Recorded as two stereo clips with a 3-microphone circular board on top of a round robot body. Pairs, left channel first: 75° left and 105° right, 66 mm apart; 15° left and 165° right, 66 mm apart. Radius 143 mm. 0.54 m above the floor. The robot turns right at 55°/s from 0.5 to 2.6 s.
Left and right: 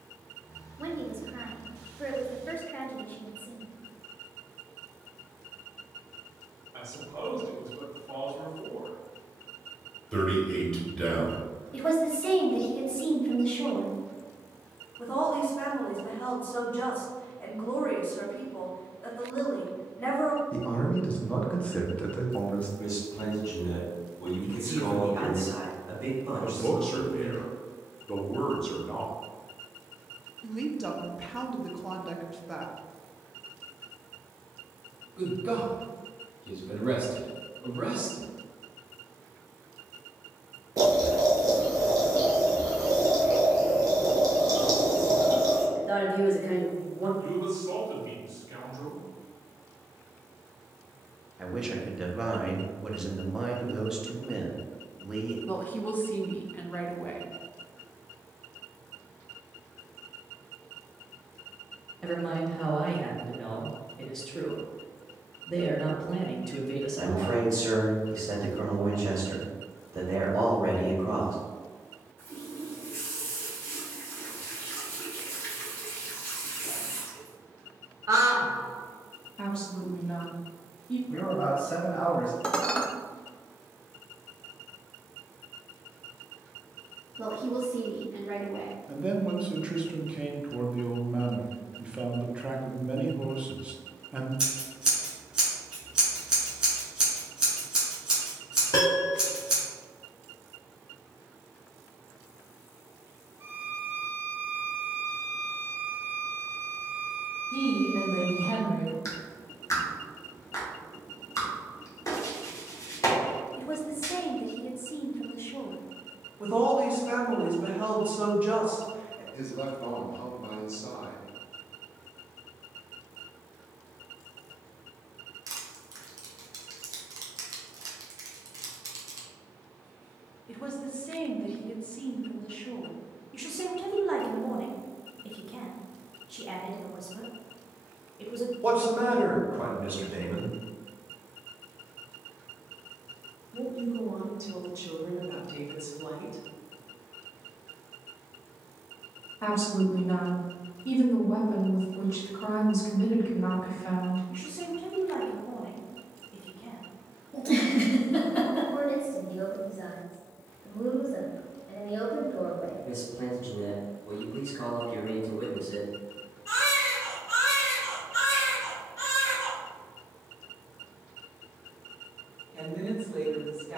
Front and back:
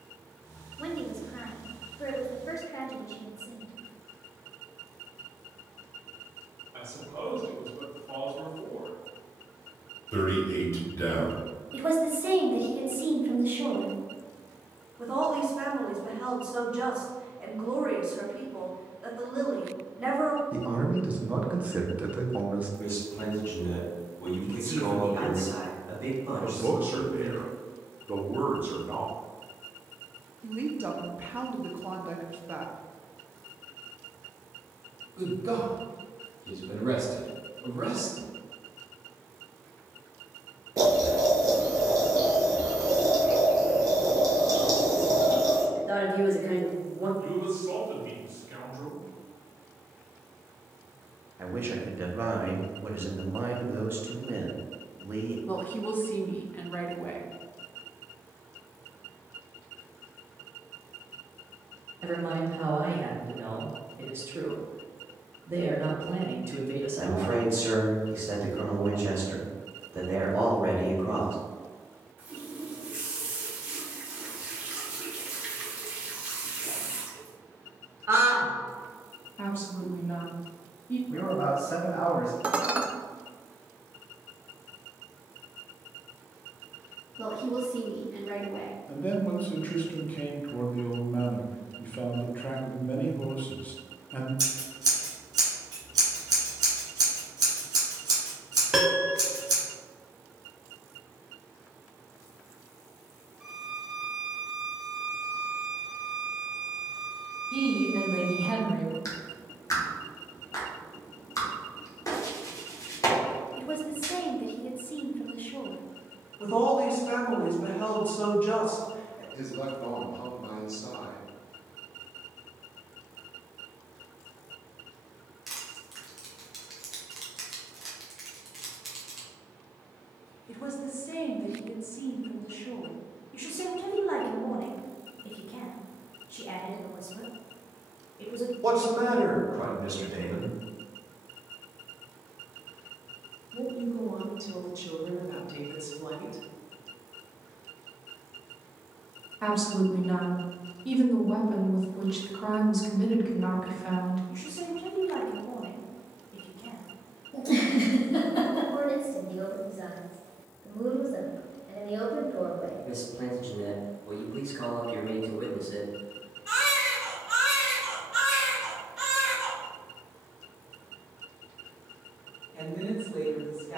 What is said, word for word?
Wendy was crying, for it was the first tragedy she had seen. I supposed it was what the falls were for. Thirty-eight down. It was the same that he had seen from the shore. With all these families beheld so just and glorious her people, that the lily never... The army does not consider that the owners... Miss Plantagenet, well, you can see from the outside a big bunch. The books are there. The words are not. He leaped up and pounded the Klondike's back. Good God! He's been arrested. Arrested! I thought of you as a kind of one. You assaulted me, scoundrel. I wish I could divine what is in the mind of those two men. Lee. Well, he will see me, and right away. Never mind how I happen to know. It is true. They are not planning to invade us. I'm afraid, sir, he said to Colonel Winchester, that they are already across. Ah! Absolutely none. We were about seven hours. Well, he will see me, and right away. And then when Sir Tristram came toward the old manor, he found the track of many horses, and... He and Lady Henry. It was the same that he had seen from the shore. With all these families beheld so just, his left arm held by his side. It was the same that he had seen from the shore. You should say whatever you like in the morning, if you can, she added in a whisper. It was a... What's the matter? Cried Mister Damon. Won't you go on and tell the children about David's flight? Absolutely not. Even the weapon with which the crime was committed could not be found. You should say whatever you like in the morning, if you can. For an instant, he opened his eyes. The moon was up, and in the open doorway... Miss Plantagenet, will you please call up your maid to witness it? And minutes later, the sky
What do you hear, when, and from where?
0.8 s a woman speaking: 80° right, 1.0 m; by 3.7 s 20° left, 1.0 m
6.7 s a man speaking: 125° right, 1.8 m
10.1 s a man speaking: straight ahead, 2.0 m
11.7 s a woman speaking: 145° left, 1.2 m
15.0 s a woman speaking: 125° left, 1.7 m
20.5 s a man speaking: 135° left, 0.8 m
22.8 s a man speaking: 65° left, 1.4 m
24.4 s a man speaking: 140° right, 1.9 m
26.4 s a man speaking: 150° left, 0.7 m
30.4 s a woman speaking: 165° left, 0.7 m
35.2 s a man speaking: 165° right, 1.6 m
40.8 s boiling: 130° right, 0.8 m
45.8 s a woman speaking: 140° right, 1.4 m
47.2 s a man speaking: 120° right, 1.9 m
51.4 s a man speaking: straight behind, 0.8 m
55.5 s a woman speaking: 45° left, 0.8 m
62.0 s a man speaking: 155° left, 1.3 m
67.0 s a man speaking: 110° right, 1.9 m
72.2 s a running tap: 130° left, 1.9 m
78.1 s a scream: 125° right, 1.3 m
79.4 s a woman speaking: 15° left, 1.0 m
81.1 s a man speaking: 20° left, 1.9 m
82.4 s dishes clattering: 140° left, 0.6 m
87.2 s a woman speaking: 70° right, 1.2 m
88.9 s a man speaking: 40° right, 0.9 m
94.4 s scissors: 175° left, 1.1 m
98.7 s a piano: 115° left, 0.6 m
103.4 s a violin: 80° right, 1.6 m
107.5 s a woman speaking: 110° left, 1.2 m
109.0 s a clap: 45° left, 1.1 m
113.6 s a woman speaking: 60° left, 0.8 m
116.4 s a woman speaking: 45° right, 1.3 m
119.3 s a man speaking: 40° left, 1.1 m
125.5 s crushing: 75° right, 0.8 m
130.5 s a woman speaking: 15° left, 1.1 m
133.3 s a woman speaking: 15° right, 0.8 m
138.6 s a man speaking: 160° right, 1.2 m
143.5 s a woman speaking: 135° right, 1.1 m
149.4 s a woman speaking: 110° left, 1.5 m
154.3 s a woman speaking: 15° left, 1.2 m
157.3 s a giggle: straight ahead, 1.2 m
158.7 s a woman speaking: 135° left, 1.5 m
162.8 s a man speaking: 40° left, 1.8 m
166.5 s a baby crying: 115° left, 1.5 m
172.5 s a woman speaking: 30° right, 1.4 m